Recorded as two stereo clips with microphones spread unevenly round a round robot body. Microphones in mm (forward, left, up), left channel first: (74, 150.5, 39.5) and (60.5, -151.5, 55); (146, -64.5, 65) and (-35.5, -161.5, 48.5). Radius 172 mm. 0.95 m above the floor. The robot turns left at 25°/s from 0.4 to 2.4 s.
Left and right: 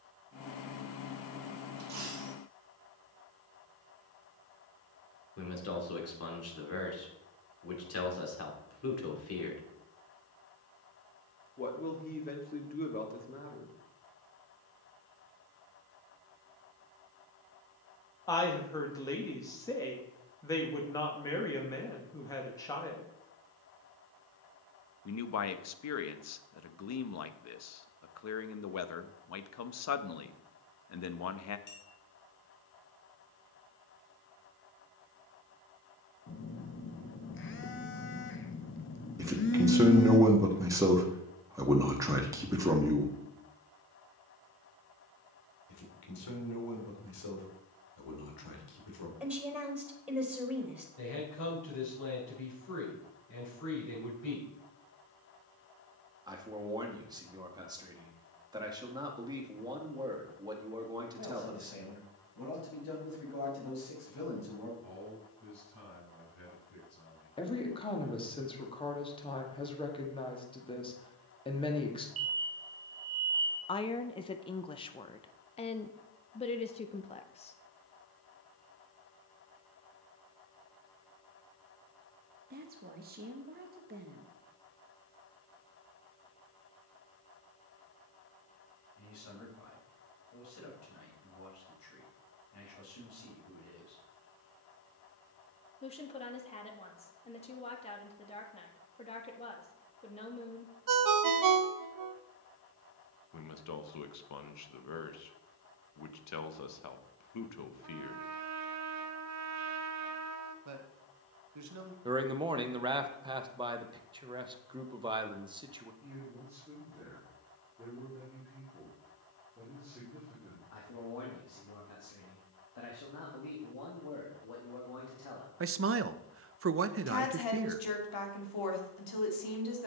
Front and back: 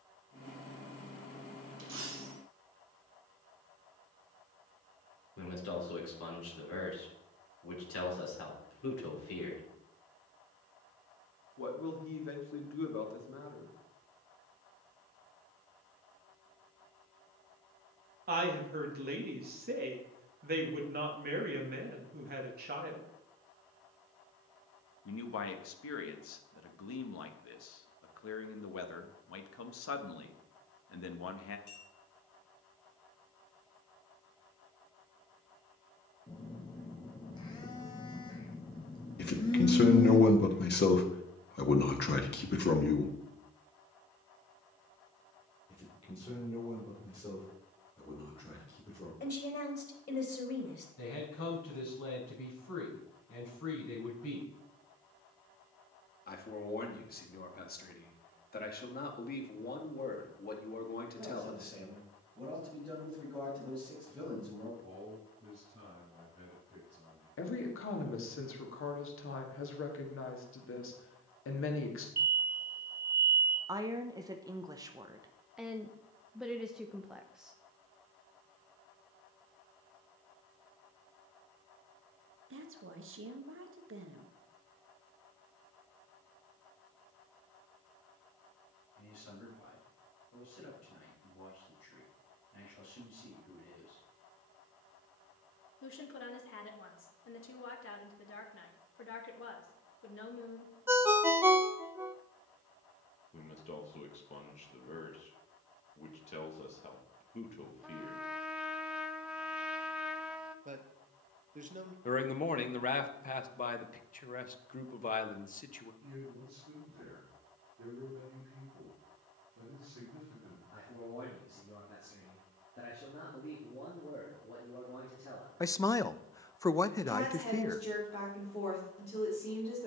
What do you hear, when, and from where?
1.8 s a dropped coin: 135° right, 2.5 m; by 2.4 s 150° right, 2.5 m
5.4 s a man speaking: 50° left, 3 m
11.6 s a man speaking: 25° left, 2 m
18.3 s a woman speaking: 165° left, 1.4 m
25.1 s a man speaking: 50° left, 0.9 m
31.7 s a clink: 65° left, 3 m
36.3 s a phone buzzing: 95° left, 1.1 m
39.2 s a man speaking: 15° right, 1.3 m
45.7 s a man speaking: 100° left, 3 m
49.2 s a woman speaking: 5° right, 3.5 m
51.0 s a man speaking: 60° left, 4 m
56.3 s a man speaking: 15° right, 2 m
61.2 s a man speaking: 115° left, 6 m
64.8 s a man speaking: 130° left, 6.5 m
67.4 s a woman speaking: 15° left, 1.8 m
72.2 s an explosion: 110° right, 1.4 m
73.7 s a woman speaking: 150° left, 0.6 m
75.6 s a woman speaking: 130° left, 0.6 m
82.5 s a woman speaking: 155° right, 1.1 m
89.0 s a man speaking: 60° left, 5 m
95.8 s a woman speaking: 20° left, 2 m
100.9 s a ringtone: 75° right, 0.9 m
103.3 s a man speaking: 90° left, 1.1 m
107.8 s a trumpet: 70° right, 1.0 m
110.7 s a man speaking: 110° right, 1.4 m
112.0 s a man speaking: 20° right, 1.1 m
116.0 s a man speaking: straight behind, 2.5 m
120.7 s a man speaking: 95° left, 2.0 m
125.6 s a man speaking: 50° right, 0.7 m
127.1 s a woman speaking: 100° left, 2 m